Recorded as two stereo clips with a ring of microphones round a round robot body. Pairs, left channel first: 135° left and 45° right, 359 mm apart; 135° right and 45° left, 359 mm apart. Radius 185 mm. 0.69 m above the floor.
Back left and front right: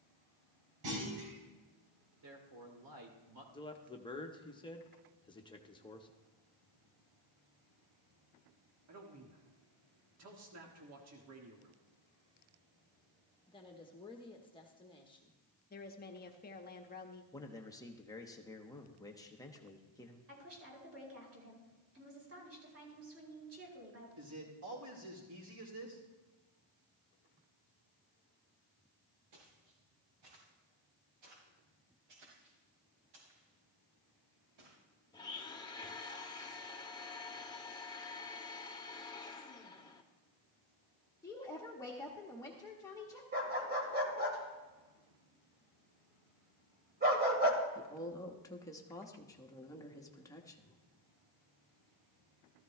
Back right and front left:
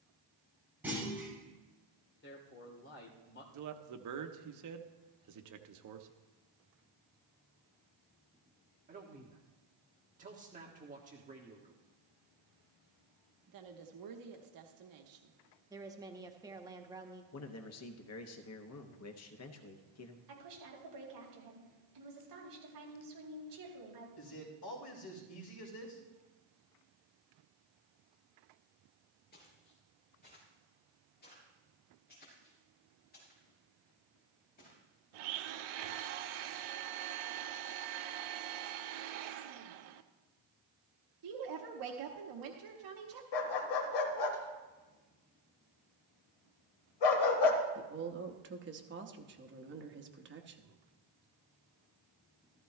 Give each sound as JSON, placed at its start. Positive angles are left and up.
{"t": 0.8, "sound": "a clunk", "azimuth_deg": -40, "distance_m": 5.5}
{"t": 2.2, "sound": "a man speaking", "azimuth_deg": -80, "distance_m": 2.5}
{"t": 3.5, "sound": "a man speaking", "azimuth_deg": 60, "distance_m": 1.0}
{"t": 8.9, "sound": "a man speaking", "azimuth_deg": -20, "distance_m": 1.4}
{"t": 13.5, "sound": "a woman speaking", "azimuth_deg": 60, "distance_m": 1.1}
{"t": 15.7, "sound": "a woman speaking", "azimuth_deg": 115, "distance_m": 1.0}
{"t": 17.3, "sound": "a man speaking", "azimuth_deg": -150, "distance_m": 0.9}
{"t": 20.3, "sound": "a woman speaking", "azimuth_deg": 10, "distance_m": 4.5}
{"t": 24.2, "sound": "a man speaking", "azimuth_deg": -90, "distance_m": 3.5}
{"t": 29.3, "sound": "footsteps", "azimuth_deg": -70, "distance_m": 3.5}
{"t": 35.1, "sound": "a blender", "azimuth_deg": 55, "distance_m": 0.8}
{"t": 41.2, "sound": "a woman speaking", "azimuth_deg": 55, "distance_m": 1.0}
{"t": 43.3, "sound": "a dog barking", "azimuth_deg": -110, "distance_m": 1.6}
{"t": 47.8, "sound": "a woman speaking", "azimuth_deg": 60, "distance_m": 1.1}